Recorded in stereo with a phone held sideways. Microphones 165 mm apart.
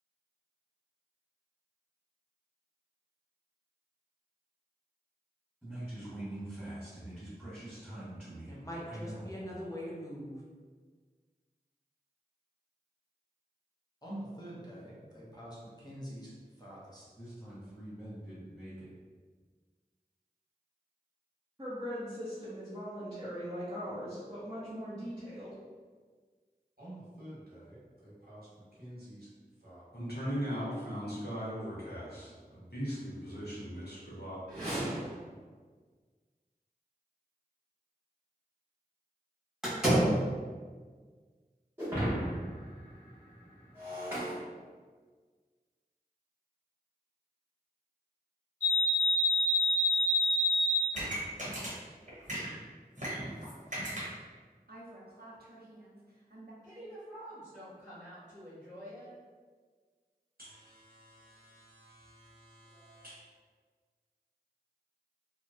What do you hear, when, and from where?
5.6 s a man speaking: 5° right (ahead or behind), 1.2 m
8.5 s a woman speaking: 20° left (ahead or behind), 0.5 m
14.0 s a man speaking: 25° left (ahead or behind), 0.7 m
17.1 s a man speaking: 10° left (ahead or behind), 1.5 m
21.6 s a woman speaking: 25° right (ahead or behind), 0.6 m
26.8 s a man speaking: 70° right (ahead or behind), 1.1 m
29.9 s a man speaking: 80° left, 0.9 m
34.5 s a whoosh: 5° left (ahead or behind), 1.4 m
39.6 s a door slam: 5° right (ahead or behind), 1.2 m
41.8 s breaking glass: 15° right (ahead or behind), 1.0 m
48.6 s a fire alarm: 10° left (ahead or behind), 1.3 m
50.9 s a pop: 50° right (ahead or behind), 0.8 m
54.7 s a woman speaking: 70° right (ahead or behind), 0.7 m
56.6 s a woman speaking: 5° right (ahead or behind), 1.1 m
60.4 s a buzzer: 65° right (ahead or behind), 1.0 m